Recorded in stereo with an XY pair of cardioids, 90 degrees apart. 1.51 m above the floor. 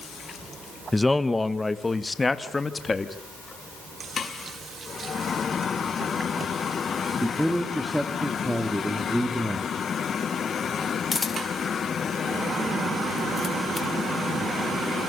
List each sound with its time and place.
0.9 s a man speaking: 15° left, 1.7 m; by 3.1 s 30° left, 3.5 m
7.2 s a man speaking: 5° right, 3 m
11.1 s a camera shutter: 30° left, 6 m